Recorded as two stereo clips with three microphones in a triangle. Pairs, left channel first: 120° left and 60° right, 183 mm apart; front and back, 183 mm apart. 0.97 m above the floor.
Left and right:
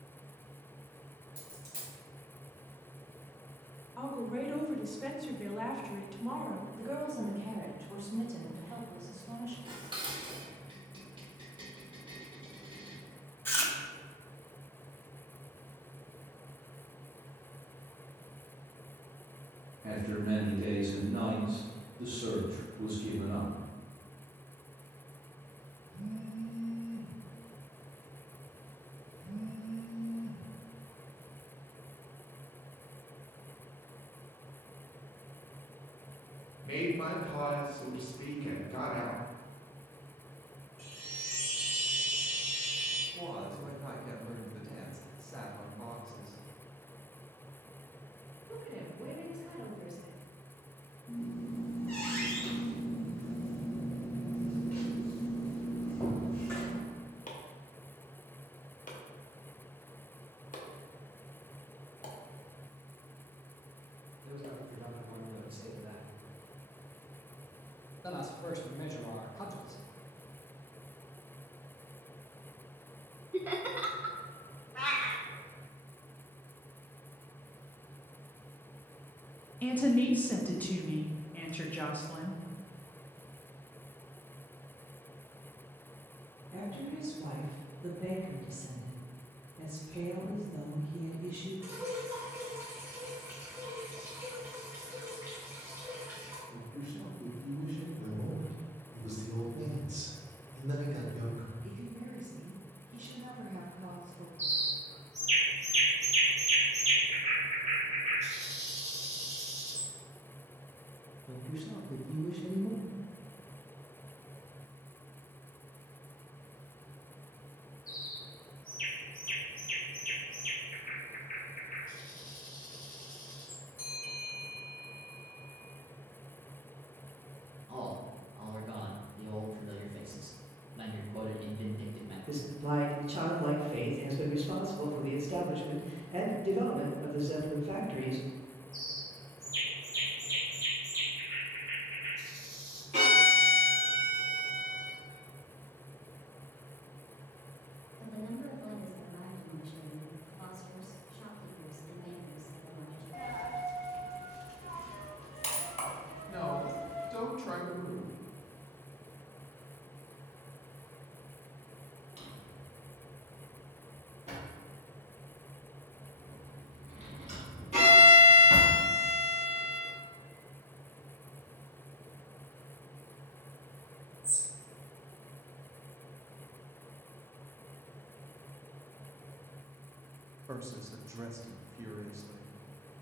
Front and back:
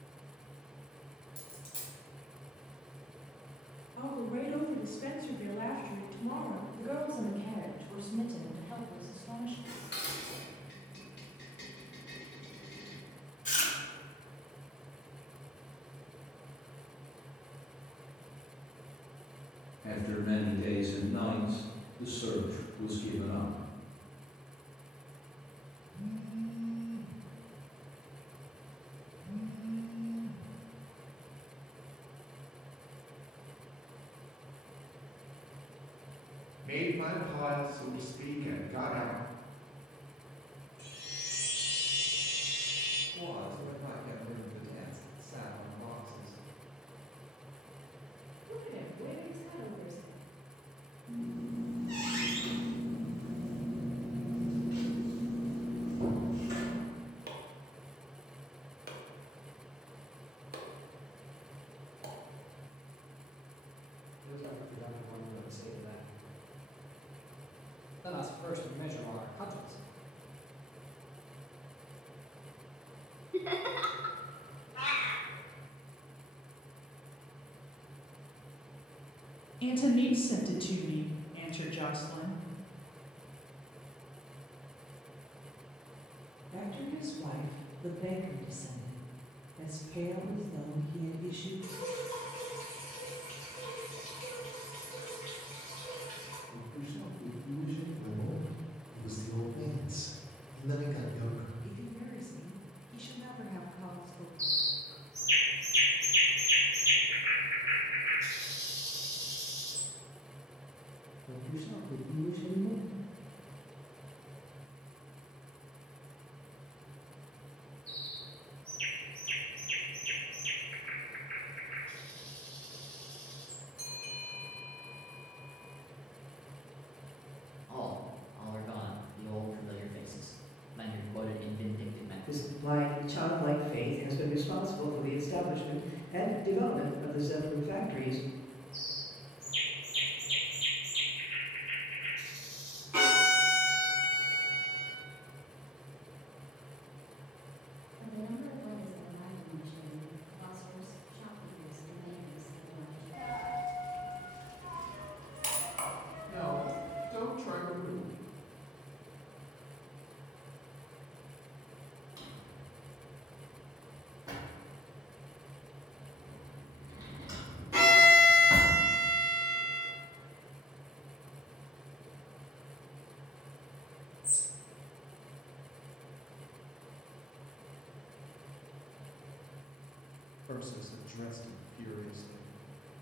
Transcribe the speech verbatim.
I'll go right over to Spencerville after it tomorrow. The girls in the carriage were smitten with helpless astonishment. After many days and nights, the search was given up. Made my pile, so to speak, and got out. Was where I might get rid of the tents that sat on boxes. Look at him, waving his hat over his head. Feels like I forgot one word to say to that. Let us first measure our cudgels. Aunt Annice sent it to me, answered Jocelyn. After his wife, the baker descended, as pale as though he had issued. And then I got younger. If he marries me, he should never have cause for. Don't you stop with English anymore? This blind, childlike faith has been responsible for the establishment and development of the Zeppelin factories. And the number of letters that arrived from the children, fosters, shopkeepers, and bankers in the No, don't try to move. Ursus addressed him furiously.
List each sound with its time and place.
1.4 s a dropped coin: 55° right, 1.5 m
4.0 s a woman speaking: 30° left, 0.8 m
6.8 s a woman speaking: 110° right, 0.8 m
9.7 s dishes clattering: 5° left, 0.8 m
13.4 s chewing: 40° left, 0.6 m
19.8 s a man speaking: 25° right, 0.8 m
25.9 s a phone buzzing: 100° right, 1.7 m
36.6 s a woman speaking: 170° left, 1.2 m
40.8 s a chime: 5° right, 0.8 m
43.1 s a woman speaking: 155° right, 0.9 m
48.5 s a woman speaking: 145° right, 1.1 m
51.1 s a squeak: 165° right, 2.0 m
57.3 s chopping: 160° left, 0.6 m
64.2 s a man speaking: 110° right, 1.2 m
68.0 s a man speaking: 60° left, 0.6 m
73.3 s laughter: 120° right, 0.5 m
74.8 s a cat meowing: 40° left, 1.1 m
79.6 s a woman speaking: 40° left, 0.6 m
86.5 s a woman speaking: 110° right, 1.5 m
91.6 s dripping: 10° left, 1.2 m
96.5 s a man speaking: 100° right, 1.3 m
98.0 s a man speaking: 20° right, 1.1 m
101.6 s a woman speaking: 85° right, 0.6 m
104.4 s a bird: 105° right, 0.9 m
111.3 s a man speaking: 35° left, 0.6 m
117.9 s a bird: 80° left, 0.6 m
123.8 s a bell: 140° right, 1.9 m
127.7 s a man speaking: 75° right, 0.8 m
132.3 s a man speaking: 5° right, 0.9 m
138.7 s a bird: 130° right, 1.6 m
142.9 s a violin: 105° right, 1.9 m
148.0 s a woman speaking: 155° right, 1.9 m
153.1 s a dropped coin: 160° left, 0.7 m
156.3 s a woman speaking: 35° left, 1.1 m
162.2 s a drawer: 110° right, 1.1 m
167.7 s a violin: 105° right, 1.9 m
174.2 s a bird: 50° right, 1.9 m
180.5 s a man speaking: 15° left, 0.5 m